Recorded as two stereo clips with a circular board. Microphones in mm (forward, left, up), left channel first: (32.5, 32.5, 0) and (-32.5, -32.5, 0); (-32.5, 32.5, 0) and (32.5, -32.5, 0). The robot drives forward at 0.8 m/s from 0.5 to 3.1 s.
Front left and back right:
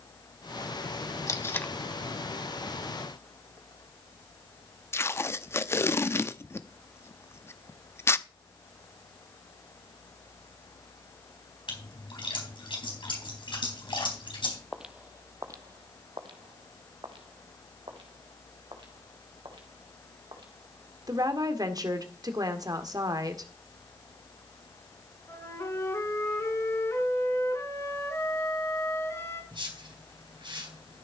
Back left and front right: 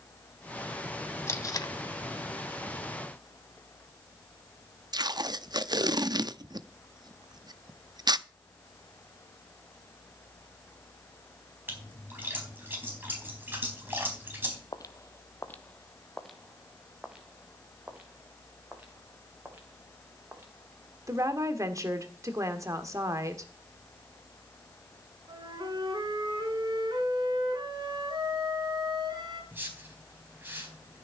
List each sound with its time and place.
1.3 s tape being pulled: 85° left, 1.0 m; by 1.7 s 115° left, 1.1 m
4.9 s tape being pulled: 15° right, 0.5 m
11.7 s a splash: 20° left, 4 m
14.7 s footsteps: 140° left, 1.0 m; by 20.5 s 110° right, 4.5 m
21.1 s a woman speaking: 95° right, 1.7 m
25.3 s a flute: 10° right, 3.5 m
29.5 s a whoosh: 110° right, 3.5 m